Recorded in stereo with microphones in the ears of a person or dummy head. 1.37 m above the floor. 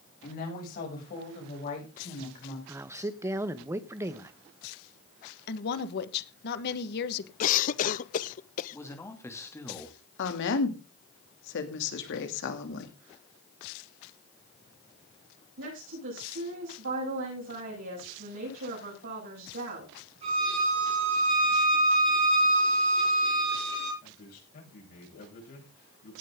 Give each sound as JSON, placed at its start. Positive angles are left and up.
{"t": 0.2, "sound": "a woman speaking", "side_deg": 45, "distance_m": 8.0}
{"t": 2.7, "sound": "a man speaking", "side_deg": -15, "distance_m": 1.1}
{"t": 5.5, "sound": "a woman speaking", "side_deg": 55, "distance_m": 1.6}
{"t": 7.4, "sound": "a cough", "side_deg": 45, "distance_m": 0.8}
{"t": 8.7, "sound": "a man speaking", "side_deg": 15, "distance_m": 2.5}
{"t": 10.2, "sound": "a woman speaking", "side_deg": 65, "distance_m": 2.5}
{"t": 15.6, "sound": "a woman speaking", "side_deg": -65, "distance_m": 9.0}
{"t": 20.2, "sound": "a violin", "side_deg": -40, "distance_m": 7.5}
{"t": 24.0, "sound": "a man speaking", "side_deg": 50, "distance_m": 8.0}